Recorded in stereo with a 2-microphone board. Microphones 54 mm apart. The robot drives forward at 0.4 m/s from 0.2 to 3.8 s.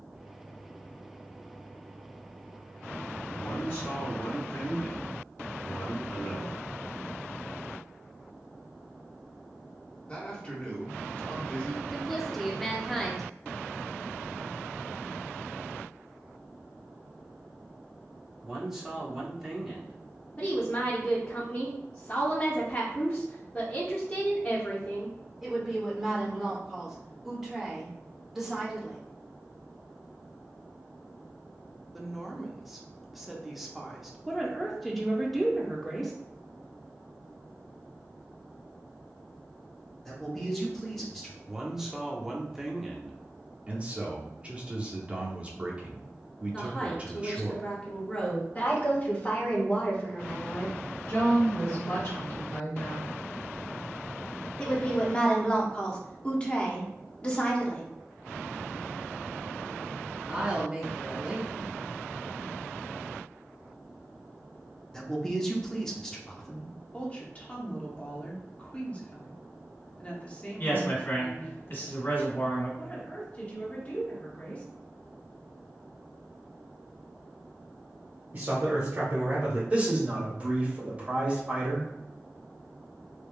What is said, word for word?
One saw one thing, one another. That afternoon, Tom visited Duplicity of mankind. One saw one thing and... But he was mighty good company, solemn as a papoose, but interested in everything. It would be what Madame Blanc calls outré, decidedly. The Normans, said these spies. What on earth did you ever do to her, Grace? That will be as you please, Mister One saw one thing and... And so, just as the dawn was breaking, we the took her to the, to which shore. The bracken rode. I'd go through fire and water for her, my lord. John was much occupied now. It would be what Madame Blanc calls outré, decidedly. I'll make her a lady. That will be as you please, Mister Boffin. Hold your tongue, little baller. The Queen's coming. And at the same yes, moment... Yes, my friend. This is a reservoir. What on earth did you ever do to her, Grace? You saw the Earth dropping rapidly. This is not a brief for the prized fighter.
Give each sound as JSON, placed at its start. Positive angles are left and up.
{"t": 3.4, "sound": "a man speaking", "side_deg": 50, "distance_m": 1.6}
{"t": 10.1, "sound": "a man speaking", "side_deg": 25, "distance_m": 1.2}
{"t": 11.9, "sound": "a woman speaking", "side_deg": 5, "distance_m": 0.7}
{"t": 18.4, "sound": "a man speaking", "side_deg": -5, "distance_m": 1.5}
{"t": 20.4, "sound": "a woman speaking", "side_deg": 35, "distance_m": 0.8}
{"t": 25.4, "sound": "a woman speaking", "side_deg": -5, "distance_m": 1.3}
{"t": 31.9, "sound": "a woman speaking", "side_deg": 0, "distance_m": 0.7}
{"t": 34.3, "sound": "a woman speaking", "side_deg": 5, "distance_m": 0.6}
{"t": 40.0, "sound": "a man speaking", "side_deg": 5, "distance_m": 1.3}
{"t": 41.5, "sound": "a man speaking", "side_deg": -5, "distance_m": 0.7}
{"t": 43.7, "sound": "a man speaking", "side_deg": -25, "distance_m": 0.7}
{"t": 46.5, "sound": "a woman speaking", "side_deg": 20, "distance_m": 1.2}
{"t": 48.5, "sound": "a woman speaking", "side_deg": 30, "distance_m": 1.2}
{"t": 51.1, "sound": "a woman speaking", "side_deg": 60, "distance_m": 1.9}
{"t": 54.6, "sound": "a woman speaking", "side_deg": 20, "distance_m": 0.7}
{"t": 60.3, "sound": "a woman speaking", "side_deg": -20, "distance_m": 0.6}
{"t": 64.9, "sound": "a man speaking", "side_deg": 10, "distance_m": 0.7}
{"t": 66.9, "sound": "a woman speaking", "side_deg": 25, "distance_m": 0.8}
{"t": 70.6, "sound": "a man speaking", "side_deg": 45, "distance_m": 1.7}
{"t": 72.8, "sound": "a woman speaking", "side_deg": 30, "distance_m": 1.3}
{"t": 78.3, "sound": "a man speaking", "side_deg": -35, "distance_m": 0.9}
{"t": 79.7, "sound": "a man speaking", "side_deg": -25, "distance_m": 1.9}